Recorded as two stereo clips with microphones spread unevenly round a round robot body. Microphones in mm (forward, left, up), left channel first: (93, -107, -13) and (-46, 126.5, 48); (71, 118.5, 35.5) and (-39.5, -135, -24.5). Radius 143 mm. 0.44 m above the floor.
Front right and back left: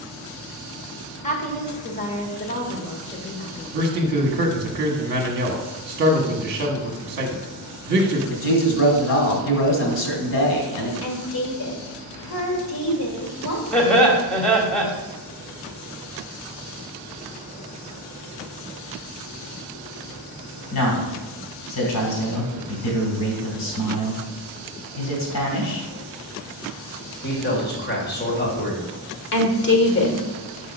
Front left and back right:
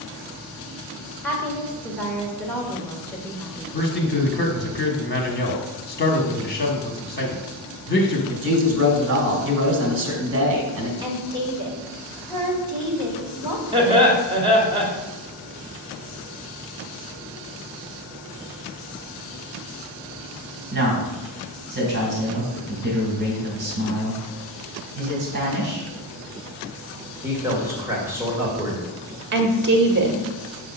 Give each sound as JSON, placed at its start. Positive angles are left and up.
{"t": 1.2, "sound": "a woman speaking", "azimuth_deg": -25, "distance_m": 1.6}
{"t": 3.7, "sound": "a man speaking", "azimuth_deg": 105, "distance_m": 1.2}
{"t": 8.3, "sound": "a woman speaking", "azimuth_deg": -85, "distance_m": 1.9}
{"t": 11.0, "sound": "a woman speaking", "azimuth_deg": -45, "distance_m": 2.0}
{"t": 13.7, "sound": "laughter", "azimuth_deg": -115, "distance_m": 1.5}
{"t": 20.7, "sound": "a man speaking", "azimuth_deg": -65, "distance_m": 3.0}
{"t": 27.2, "sound": "a man speaking", "azimuth_deg": -45, "distance_m": 1.9}
{"t": 29.3, "sound": "a woman speaking", "azimuth_deg": -85, "distance_m": 1.4}